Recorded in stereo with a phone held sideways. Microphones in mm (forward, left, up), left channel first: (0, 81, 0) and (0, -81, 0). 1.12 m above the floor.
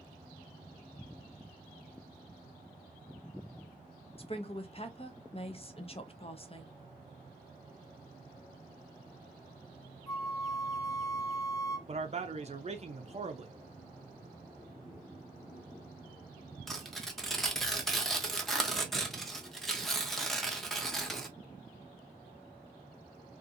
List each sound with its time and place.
4.2 s a woman speaking: 35° left (ahead or behind), 0.6 m
10.1 s a flute: 20° left (ahead or behind), 1.5 m
11.9 s a man speaking: 40° right (ahead or behind), 0.5 m
16.7 s tearing paper: centre (ahead or behind), 0.7 m